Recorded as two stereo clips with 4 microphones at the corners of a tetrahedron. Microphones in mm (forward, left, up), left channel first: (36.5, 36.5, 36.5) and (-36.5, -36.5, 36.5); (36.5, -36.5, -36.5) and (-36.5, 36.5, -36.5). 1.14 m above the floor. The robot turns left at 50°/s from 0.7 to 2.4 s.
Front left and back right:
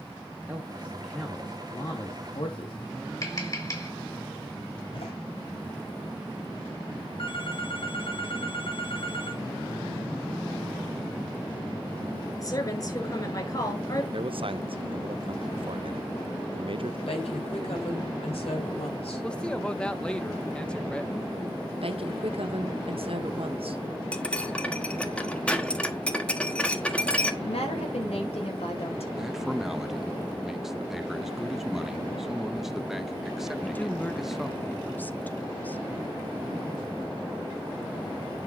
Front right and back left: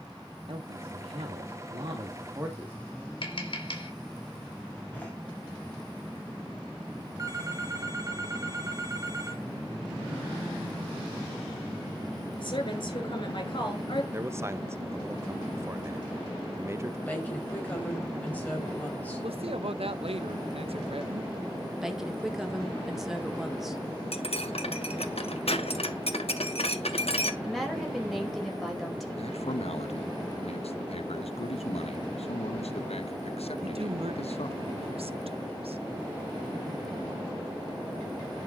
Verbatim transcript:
Oh, no. Lava. Horses. Servants who come at my call are... There was silence. Major? Bacon, quick oven, and serve at once. We'll see about that later, answered Brett. Bacon, quick oven, and serve at once. The matter had been named dignified Dante. That formality makes the paper as good as money, so long as the bank accepts it. You learn to suffer.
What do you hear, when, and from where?
0.5 s a man speaking: 155° left, 2 m; by 2.8 s 70° left, 2 m
3.2 s tapping: 10° right, 4 m
4.9 s a door slam: 30° left, 4.5 m
7.2 s a phone ringing: 80° left, 2.5 m
12.4 s a woman speaking: 5° right, 6 m
14.1 s a man speaking: 160° right, 0.8 m
17.1 s a woman speaking: 30° left, 5 m
19.2 s a man speaking: 125° left, 1.2 m
21.8 s a woman speaking: 140° right, 1.6 m
24.1 s cutlery clinking: 35° right, 1.3 m
27.4 s a woman speaking: 45° left, 5 m
29.2 s a man speaking: 50° right, 0.9 m
33.6 s a woman speaking: 115° left, 0.8 m